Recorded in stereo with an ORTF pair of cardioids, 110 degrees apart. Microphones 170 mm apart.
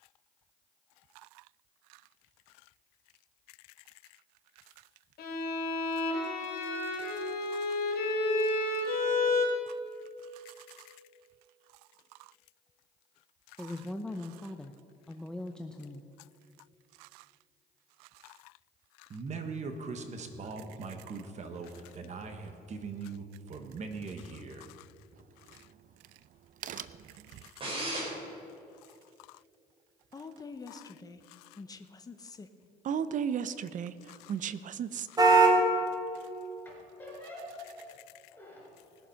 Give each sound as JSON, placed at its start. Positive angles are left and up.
{"t": 5.2, "sound": "a violin", "azimuth_deg": 65, "distance_m": 3.0}
{"t": 13.6, "sound": "a woman speaking", "azimuth_deg": 5, "distance_m": 0.7}
{"t": 19.1, "sound": "a man speaking", "azimuth_deg": -45, "distance_m": 1.4}
{"t": 25.1, "sound": "a crack", "azimuth_deg": -55, "distance_m": 0.5}
{"t": 27.6, "sound": "a drill", "azimuth_deg": -30, "distance_m": 5.0}
{"t": 30.1, "sound": "a woman speaking", "azimuth_deg": 25, "distance_m": 1.0}
{"t": 32.9, "sound": "a woman speaking", "azimuth_deg": -50, "distance_m": 0.7}
{"t": 35.2, "sound": "a car horn", "azimuth_deg": -25, "distance_m": 2.5}
{"t": 36.6, "sound": "a squeak", "azimuth_deg": 10, "distance_m": 5.0}